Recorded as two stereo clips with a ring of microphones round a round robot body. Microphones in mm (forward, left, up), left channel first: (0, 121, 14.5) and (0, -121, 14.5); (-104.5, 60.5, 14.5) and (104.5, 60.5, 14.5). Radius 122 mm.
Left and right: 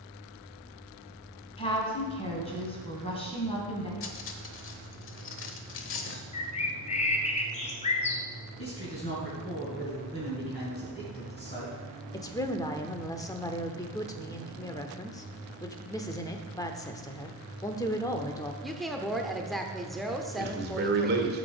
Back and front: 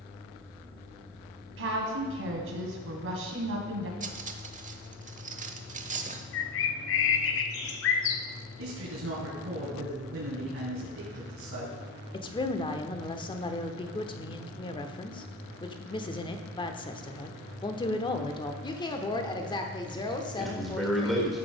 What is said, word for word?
Cabs and carriages were rushing up and down. History does not record whether women became as addicted to soap. It's ruined I am unless somebody will be good to me and give me a reference, which Missus Innet, Bad says to her, won't do at all at all. You came aboard at exactly zero seven forty-three.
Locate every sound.
1.6 s a woman speaking: 20° left, 2.5 m
4.0 s cutlery clinking: 55° left, 0.9 m
6.3 s a bird: 155° left, 1.3 m
8.6 s a man speaking: 25° left, 3 m
12.1 s a woman speaking: 150° left, 0.8 m
18.6 s a woman speaking: straight behind, 0.8 m
20.4 s a man speaking: 90° right, 1.6 m